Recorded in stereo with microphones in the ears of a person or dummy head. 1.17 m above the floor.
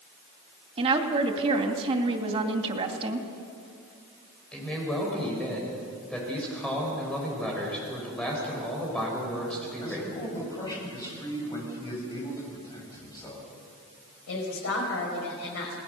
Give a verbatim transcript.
In outward appearance, Henry was uninteresting. It may well be, then, that these calm and loving letters were the last of all the Bible words to be written. Oppression is free when he is able to protect himself. It is a stock argument and not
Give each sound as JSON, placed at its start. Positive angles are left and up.
{"t": 0.8, "sound": "a woman speaking", "side_deg": -35, "distance_m": 2.5}
{"t": 4.5, "sound": "a man speaking", "side_deg": 5, "distance_m": 5.0}
{"t": 9.8, "sound": "a man speaking", "side_deg": 20, "distance_m": 6.5}
{"t": 14.3, "sound": "a woman speaking", "side_deg": 70, "distance_m": 4.5}